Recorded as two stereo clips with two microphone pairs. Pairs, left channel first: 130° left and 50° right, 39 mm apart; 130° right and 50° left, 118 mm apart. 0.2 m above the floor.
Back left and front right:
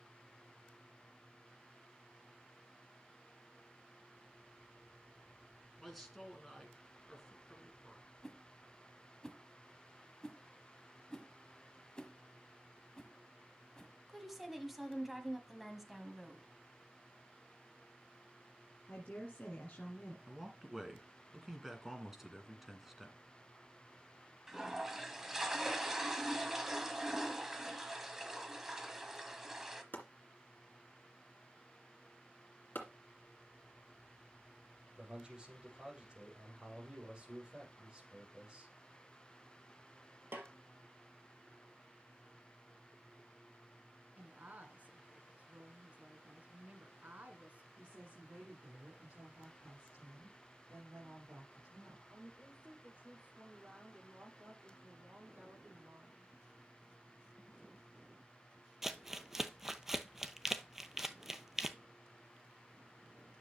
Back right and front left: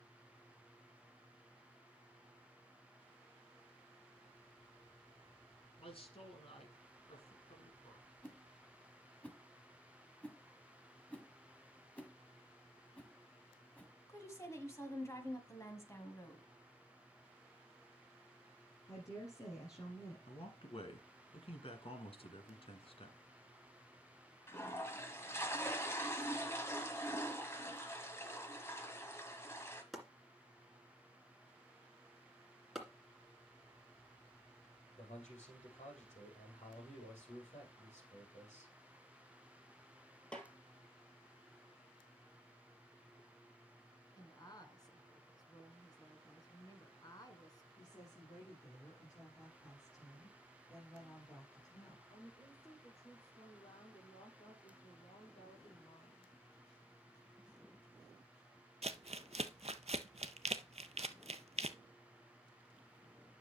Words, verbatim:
I stole it out of the paper. Could you say that you saw them driving up the Lansdowne Road? I dare say I shall live. I walked away, looking back almost at every tenth step. The hunter seemed to cogitate on how he was to effect this purpose. And I, said Griffith, rolling his leg eyes, remember, I was... He says he waited there until half past ten, then went on back to town. On the instant, the truth swung around and walked up into a long, delicate line.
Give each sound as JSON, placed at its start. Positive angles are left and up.
{"t": 5.8, "sound": "a man speaking", "azimuth_deg": -145, "distance_m": 2.5}
{"t": 8.2, "sound": "a whoosh", "azimuth_deg": 170, "distance_m": 1.2}
{"t": 14.1, "sound": "a woman speaking", "azimuth_deg": -135, "distance_m": 1.5}
{"t": 18.9, "sound": "a woman speaking", "azimuth_deg": 180, "distance_m": 1.9}
{"t": 20.3, "sound": "a man speaking", "azimuth_deg": -135, "distance_m": 2.0}
{"t": 24.5, "sound": "a toilet flushing", "azimuth_deg": -120, "distance_m": 1.4}
{"t": 29.9, "sound": "chopping", "azimuth_deg": 145, "distance_m": 2.0}
{"t": 35.0, "sound": "a man speaking", "azimuth_deg": -115, "distance_m": 5.5}
{"t": 40.3, "sound": "a snare drum", "azimuth_deg": -45, "distance_m": 1.9}
{"t": 44.2, "sound": "a woman speaking", "azimuth_deg": -80, "distance_m": 1.8}
{"t": 47.8, "sound": "a woman speaking", "azimuth_deg": -75, "distance_m": 5.0}
{"t": 52.1, "sound": "a woman speaking", "azimuth_deg": -90, "distance_m": 7.0}
{"t": 58.8, "sound": "crumpling", "azimuth_deg": 30, "distance_m": 0.7}